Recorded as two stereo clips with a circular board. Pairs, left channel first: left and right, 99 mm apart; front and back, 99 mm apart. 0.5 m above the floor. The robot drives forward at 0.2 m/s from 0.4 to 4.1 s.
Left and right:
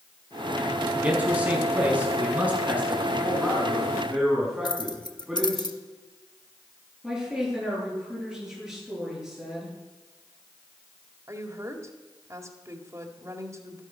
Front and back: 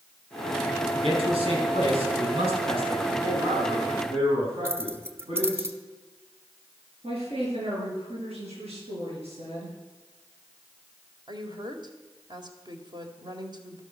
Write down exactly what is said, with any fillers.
To get to a safe place, we must pass the whole route. They were affected, but it's... My faith in our recruiters is restored, he said. Are you hurt? Asked Bigfoot, running to the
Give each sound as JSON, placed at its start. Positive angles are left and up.
{"t": 1.0, "sound": "a man speaking", "azimuth_deg": -165, "distance_m": 5.0}
{"t": 3.2, "sound": "a man speaking", "azimuth_deg": 180, "distance_m": 5.0}
{"t": 4.7, "sound": "keys jangling", "azimuth_deg": 120, "distance_m": 1.0}
{"t": 7.0, "sound": "a woman speaking", "azimuth_deg": -175, "distance_m": 8.0}
{"t": 11.3, "sound": "a woman speaking", "azimuth_deg": -145, "distance_m": 2.0}